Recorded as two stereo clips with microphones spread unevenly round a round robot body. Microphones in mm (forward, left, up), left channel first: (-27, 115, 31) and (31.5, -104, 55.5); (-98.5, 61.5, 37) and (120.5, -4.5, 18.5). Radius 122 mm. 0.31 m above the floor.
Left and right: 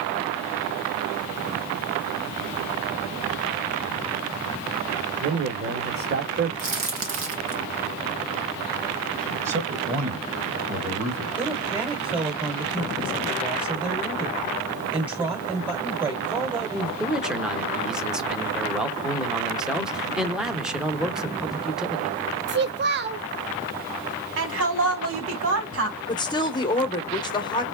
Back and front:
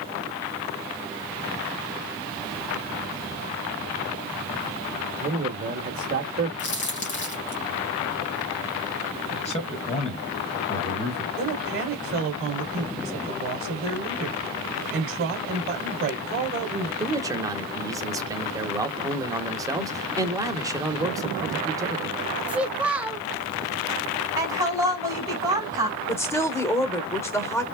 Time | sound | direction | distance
5.2 | a man speaking | 45° right | 1.2 m
6.6 | a crack | 135° right | 1.8 m
9.3 | a man speaking | 135° right | 2.5 m
11.4 | a woman speaking | 10° left | 1.4 m
17.0 | a man speaking | 20° left | 1.0 m
22.5 | a child speaking | 95° right | 1.0 m
24.4 | a woman speaking | 90° right | 2.5 m
26.1 | a woman speaking | 90° left | 1.0 m